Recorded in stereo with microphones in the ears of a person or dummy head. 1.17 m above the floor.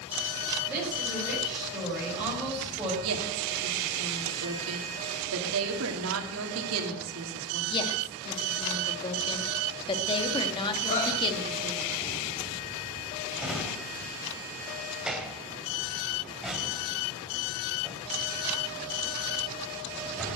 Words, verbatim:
This is a rich story, almost for yes, Missus Wilkie. But they were not your beginnings, Missus Wilkie. Yes, Missus Wilkie. But they were not your beginnings, Missus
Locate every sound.
0.7 s a woman speaking: 10° right (ahead or behind), 6 m
3.0 s a woman speaking: 75° right (ahead or behind), 3 m
7.7 s a woman speaking: 25° left (ahead or behind), 2 m
10.9 s a shout: 50° left (ahead or behind), 5.5 m
13.4 s a drawer: 5° right (ahead or behind), 3 m